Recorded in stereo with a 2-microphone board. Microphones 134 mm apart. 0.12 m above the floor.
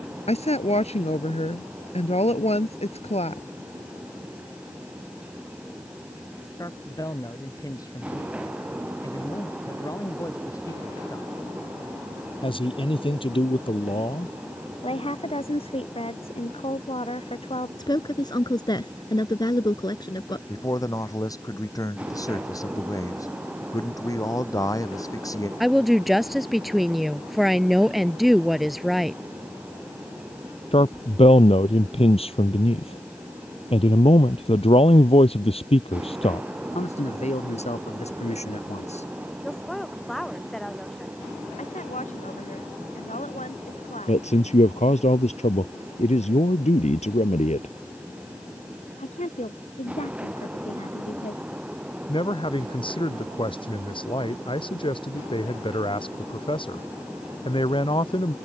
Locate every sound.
0.3 s a woman speaking: 55° left (ahead or behind)
6.6 s a man speaking: 25° left (ahead or behind)
12.4 s a man speaking: 40° left (ahead or behind)
14.8 s a woman speaking: 45° left (ahead or behind)
17.8 s a woman speaking: 35° left (ahead or behind)
20.5 s a man speaking: 25° left (ahead or behind)
25.6 s a woman speaking: centre (ahead or behind)
30.7 s a man speaking: 50° left (ahead or behind)
36.7 s a man speaking: 55° left (ahead or behind)
39.4 s a woman speaking: centre (ahead or behind)
41.6 s a woman speaking: 65° left (ahead or behind)
44.1 s a man speaking: 60° left (ahead or behind)
49.0 s a woman speaking: 60° left (ahead or behind)
52.1 s a man speaking: 40° left (ahead or behind)